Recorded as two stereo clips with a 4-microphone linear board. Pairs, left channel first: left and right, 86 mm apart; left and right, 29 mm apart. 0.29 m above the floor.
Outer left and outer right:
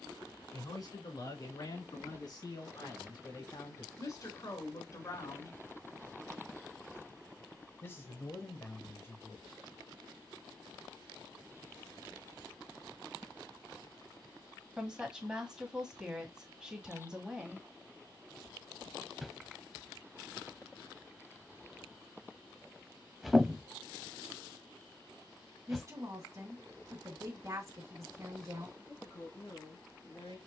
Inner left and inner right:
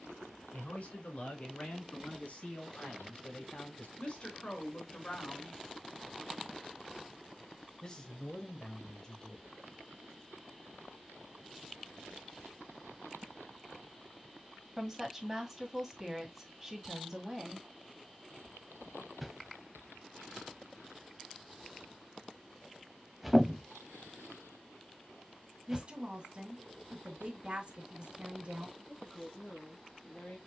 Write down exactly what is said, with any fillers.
They hoisted the lug and ran for one of the seal islands where they found the... Mister Crow looked around. This is the northern boundary of Egypt. From such masterful spirits, she turns away. Mister Ralston took the big basket he was carrying down to the gold mirror. Very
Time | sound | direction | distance
0.5 | a man speaking | 50° left (ahead or behind) | 3.5 m
4.0 | a woman speaking | 45° left (ahead or behind) | 3 m
7.8 | a man speaking | 30° left (ahead or behind) | 0.9 m
14.8 | a woman speaking | 10° right (ahead or behind) | 2 m
19.2 | a whoosh | centre (ahead or behind) | 0.8 m
25.7 | a woman speaking | 40° right (ahead or behind) | 2 m
28.8 | a woman speaking | 55° left (ahead or behind) | 2 m